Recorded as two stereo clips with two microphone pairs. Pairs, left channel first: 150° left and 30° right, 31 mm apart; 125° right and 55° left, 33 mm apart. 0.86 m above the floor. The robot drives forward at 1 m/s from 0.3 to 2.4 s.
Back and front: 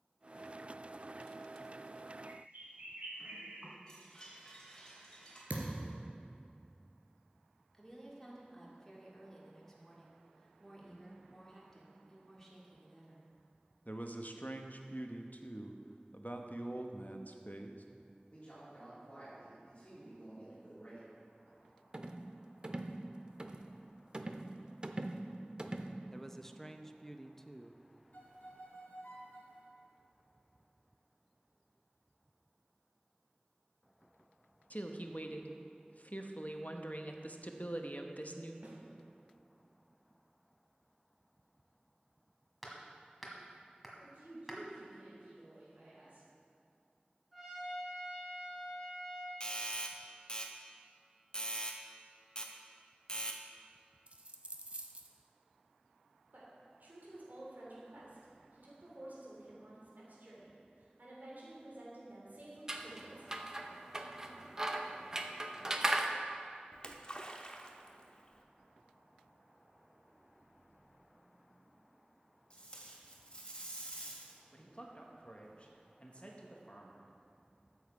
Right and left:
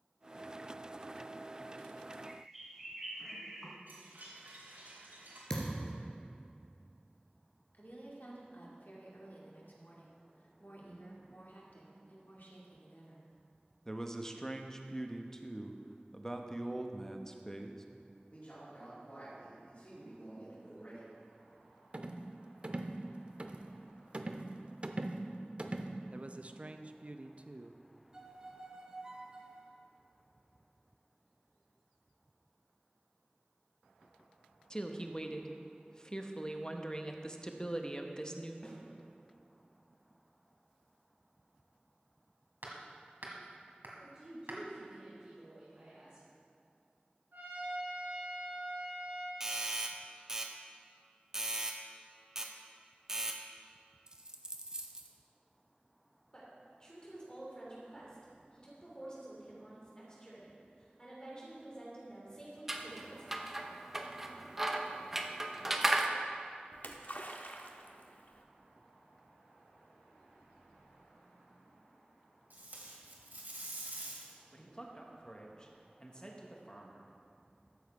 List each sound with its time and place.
2.2 s a bird: 20° right, 2 m; by 3.8 s 25° right, 2 m
3.9 s a chime: 75° left, 2.5 m
5.5 s a thud: 55° right, 2.5 m
7.7 s a woman speaking: 135° right, 2 m
13.8 s a man speaking: 165° left, 0.8 m
18.3 s a man speaking: 165° right, 2.5 m
21.9 s a rattle: 20° left, 0.6 m
26.1 s a man speaking: 70° left, 0.5 m
28.1 s a violin: 125° left, 1.8 m
34.7 s a woman speaking: 175° left, 0.8 m
38.6 s a snare drum: 60° right, 1.7 m
42.6 s hammering: 60° left, 1.7 m
44.0 s a woman speaking: 15° left, 3 m
47.3 s a trumpet: 55° left, 2.5 m
49.4 s a doorbell: 115° left, 0.8 m
54.1 s a dropped coin: straight ahead, 1.0 m
56.3 s a woman speaking: 55° right, 3 m
62.7 s scissors: straight ahead, 0.7 m
66.7 s a splash: 150° right, 0.8 m
72.5 s tape being pulled: 85° left, 2 m
74.5 s a man speaking: 175° right, 1.2 m